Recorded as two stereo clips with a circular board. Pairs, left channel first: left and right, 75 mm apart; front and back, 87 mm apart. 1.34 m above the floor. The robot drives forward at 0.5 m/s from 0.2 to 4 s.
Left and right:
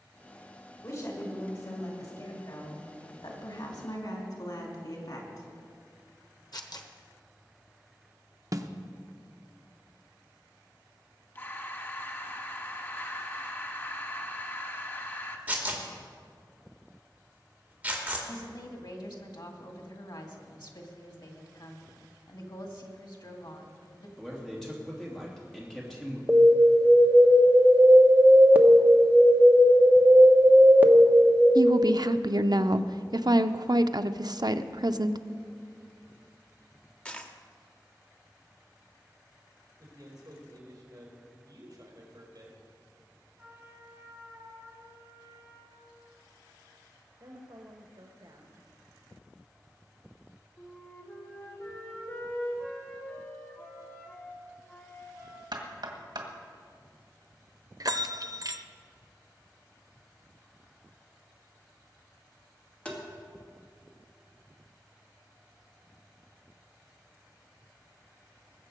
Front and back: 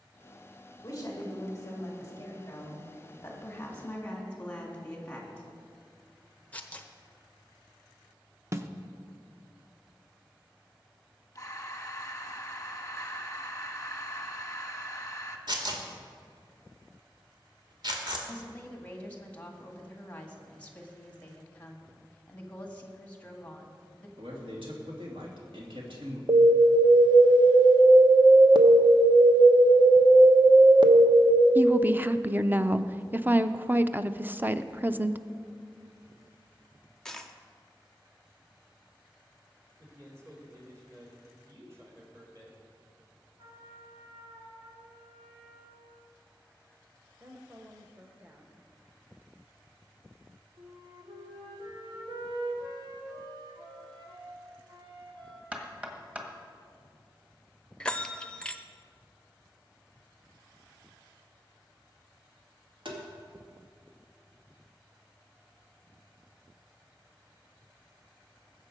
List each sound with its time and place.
0.8 s a woman speaking: 50° left, 4 m; by 5.5 s 75° left, 3 m
6.5 s tearing paper: 70° left, 0.9 m
8.5 s a snare drum: 125° right, 0.7 m
11.3 s breathing: 40° left, 1.0 m
15.5 s tearing paper: 155° right, 2 m
18.3 s a woman speaking: 70° left, 2.0 m
24.2 s a man speaking: 175° left, 2.5 m
26.3 s an alarm: 155° right, 0.9 m
31.6 s a woman speaking: 115° right, 0.5 m
37.0 s a dropped coin: 65° left, 0.8 m
39.8 s a man speaking: 125° right, 4 m
43.4 s a trumpet: 165° right, 4.5 m
47.2 s a woman speaking: 110° right, 1.2 m
50.6 s a flute: 150° left, 2 m
55.5 s knocking: 105° right, 1.7 m
57.8 s a bell: 80° right, 0.6 m
62.9 s tapping: 165° left, 2 m